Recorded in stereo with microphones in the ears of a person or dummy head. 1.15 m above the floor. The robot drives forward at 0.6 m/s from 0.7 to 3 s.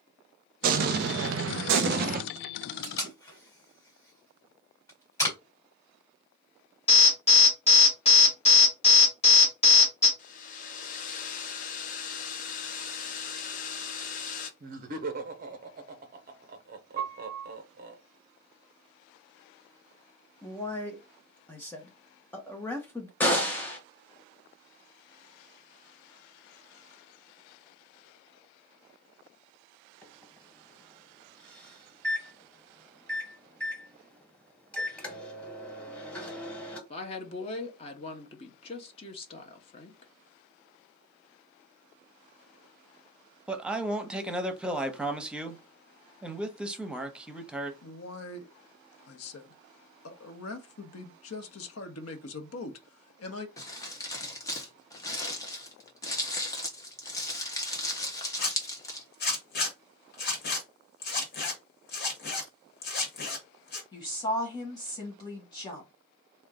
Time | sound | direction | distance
0.6 | an explosion | 45° right (ahead or behind) | 0.7 m
2.8 | tape being pulled | 15° left (ahead or behind) | 1.6 m
6.9 | an alarm | 30° left (ahead or behind) | 1.1 m
10.2 | a hair dryer | 45° left (ahead or behind) | 0.5 m
14.6 | laughter | 40° right (ahead or behind) | 0.7 m
17.0 | a piano | 45° right (ahead or behind) | 2 m
20.4 | a man speaking | 10° left (ahead or behind) | 0.9 m
23.2 | a gunshot | 10° left (ahead or behind) | 0.7 m
30.0 | a microwave | 5° left (ahead or behind) | 1.0 m
36.9 | a woman speaking | 35° left (ahead or behind) | 0.6 m
43.5 | a man speaking | 5° right (ahead or behind) | 0.6 m
47.8 | a man speaking | 80° left | 0.8 m
53.6 | crumpling | 20° left (ahead or behind) | 0.6 m
58.4 | a zipper | 55° left (ahead or behind) | 1.2 m
63.9 | a woman speaking | 20° left (ahead or behind) | 1.6 m